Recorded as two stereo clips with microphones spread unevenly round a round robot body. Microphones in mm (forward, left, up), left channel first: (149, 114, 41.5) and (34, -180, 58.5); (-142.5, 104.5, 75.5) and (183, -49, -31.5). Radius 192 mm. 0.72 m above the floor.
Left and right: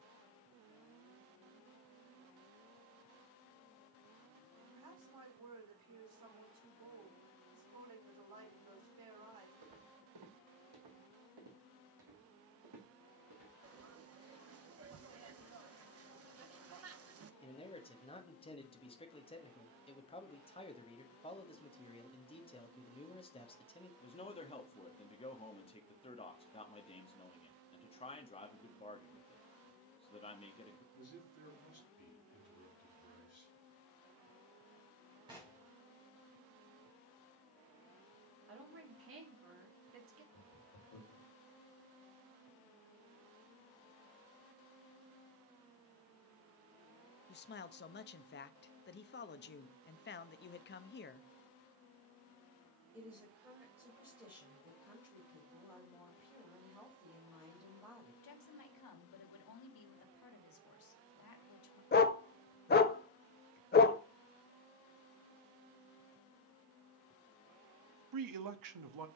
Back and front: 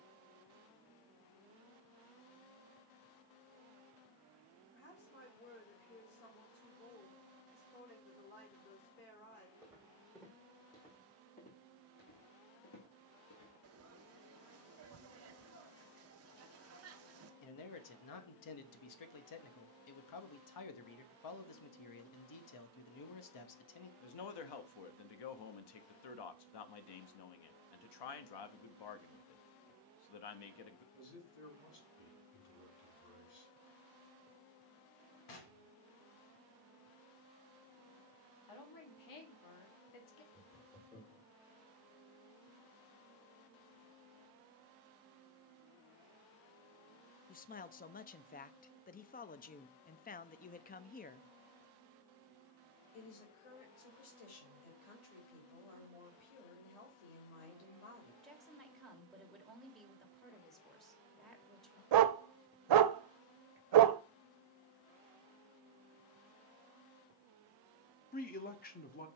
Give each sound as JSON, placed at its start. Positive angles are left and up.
{"t": 4.7, "sound": "a woman speaking", "azimuth_deg": -140, "distance_m": 3.0}
{"t": 9.6, "sound": "footsteps", "azimuth_deg": -115, "distance_m": 2.5}
{"t": 13.6, "sound": "frying", "azimuth_deg": -65, "distance_m": 1.0}
{"t": 17.4, "sound": "a man speaking", "azimuth_deg": 125, "distance_m": 1.2}
{"t": 24.0, "sound": "a man speaking", "azimuth_deg": 135, "distance_m": 1.1}
{"t": 30.9, "sound": "a man speaking", "azimuth_deg": 140, "distance_m": 5.5}
{"t": 35.3, "sound": "knocking", "azimuth_deg": 170, "distance_m": 2.5}
{"t": 38.5, "sound": "a woman speaking", "azimuth_deg": -160, "distance_m": 2.0}
{"t": 40.3, "sound": "laughter", "azimuth_deg": 70, "distance_m": 2.5}
{"t": 47.3, "sound": "a man speaking", "azimuth_deg": 75, "distance_m": 0.6}
{"t": 52.9, "sound": "a woman speaking", "azimuth_deg": 165, "distance_m": 3.0}
{"t": 58.2, "sound": "a woman speaking", "azimuth_deg": 60, "distance_m": 2.0}
{"t": 61.9, "sound": "a dog barking", "azimuth_deg": 10, "distance_m": 0.6}
{"t": 68.1, "sound": "a man speaking", "azimuth_deg": -130, "distance_m": 0.9}